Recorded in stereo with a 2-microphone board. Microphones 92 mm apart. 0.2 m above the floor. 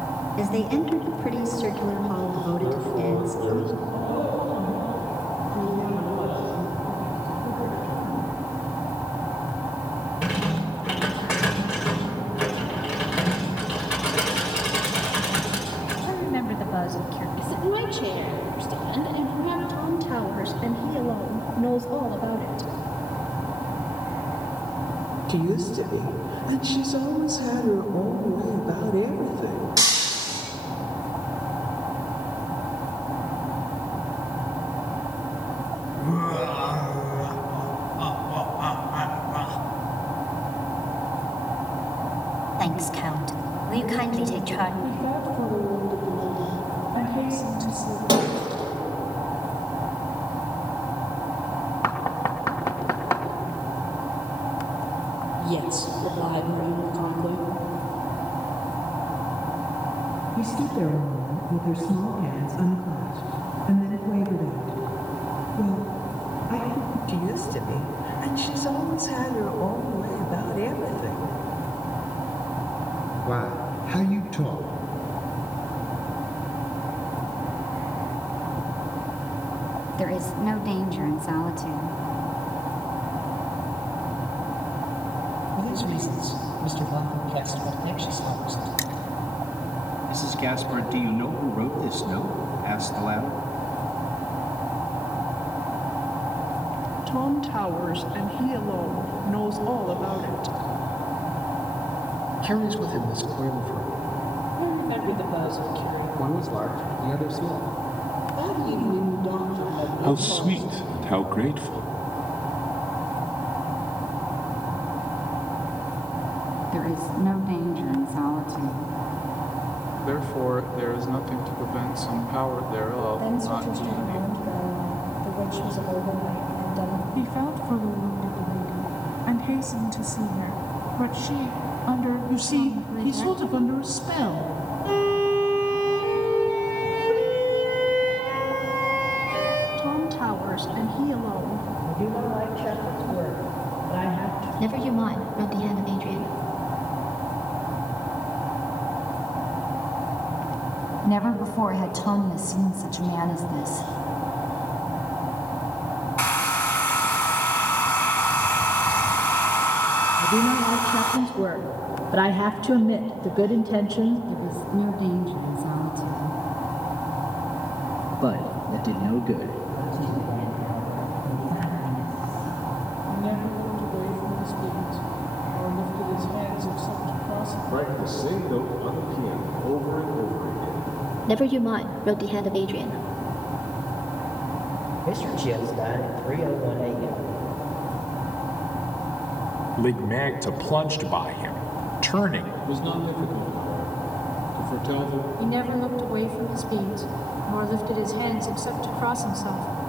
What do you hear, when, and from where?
0.4 s a woman speaking: centre (ahead or behind), 2.5 m
2.6 s a man speaking: 70° right (ahead or behind), 5 m
3.9 s a woman speaking: 80° right, 8 m
10.2 s a rattle: 10° right (ahead or behind), 6 m
16.1 s a woman speaking: 20° left (ahead or behind), 1.5 m
17.4 s a woman speaking: 65° right (ahead or behind), 4.5 m
19.7 s a woman speaking: 30° right (ahead or behind), 3 m
25.3 s a woman speaking: 55° right (ahead or behind), 2.5 m
29.8 s breaking glass: 40° right (ahead or behind), 8 m
36.0 s laughter: 10° left (ahead or behind), 3 m
42.6 s a woman speaking: centre (ahead or behind), 1.7 m
44.8 s a woman speaking: 65° right (ahead or behind), 7.5 m
48.1 s breaking glass: 50° right (ahead or behind), 4 m
51.8 s knocking: 25° left (ahead or behind), 1.3 m
55.4 s a woman speaking: 70° right (ahead or behind), 4.5 m
60.4 s a woman speaking: 5° left (ahead or behind), 4.5 m
67.1 s a woman speaking: 20° left (ahead or behind), 1.3 m
73.3 s a man speaking: 10° left (ahead or behind), 4 m
80.0 s a woman speaking: 5° left (ahead or behind), 1.0 m
85.6 s a man speaking: 75° right (ahead or behind), 5 m
88.8 s crushing: 30° left (ahead or behind), 0.9 m
90.1 s a man speaking: 35° right (ahead or behind), 1.9 m
97.1 s a woman speaking: 5° right (ahead or behind), 1.3 m
102.3 s a man speaking: 15° right (ahead or behind), 1.7 m
104.6 s a woman speaking: 65° right (ahead or behind), 4 m
106.2 s a man speaking: 5° left (ahead or behind), 7 m
108.4 s a woman speaking: 75° right (ahead or behind), 6.5 m
110.0 s a man speaking: 20° right (ahead or behind), 1.4 m
116.7 s a woman speaking: 20° right (ahead or behind), 1.7 m
120.0 s a man speaking: 10° right (ahead or behind), 1.7 m
123.2 s a woman speaking: 30° right (ahead or behind), 5 m
127.2 s a woman speaking: 35° right (ahead or behind), 1.8 m
132.3 s a woman speaking: 50° right (ahead or behind), 2.5 m
134.8 s a violin: 20° right (ahead or behind), 5.5 m
139.8 s a woman speaking: 45° right (ahead or behind), 2 m
141.8 s a woman speaking: centre (ahead or behind), 3.5 m
144.6 s a woman speaking: 10° left (ahead or behind), 2.0 m
151.0 s a woman speaking: 25° left (ahead or behind), 1.6 m
156.2 s a hair dryer: 20° left (ahead or behind), 1.5 m
160.2 s a woman speaking: 45° right (ahead or behind), 2.5 m
164.3 s a woman speaking: 65° right (ahead or behind), 4 m
168.2 s a man speaking: 40° right (ahead or behind), 2.5 m
169.7 s a man speaking: 80° right, 8.5 m
173.1 s a woman speaking: 60° right (ahead or behind), 6.5 m
177.7 s a man speaking: 55° right (ahead or behind), 6 m
181.3 s a woman speaking: 10° left (ahead or behind), 1.0 m
185.1 s a man speaking: 5° right (ahead or behind), 4.5 m
189.8 s a man speaking: 25° left (ahead or behind), 1.1 m
192.6 s a man speaking: 55° right (ahead or behind), 5 m
195.4 s a woman speaking: 45° right (ahead or behind), 2 m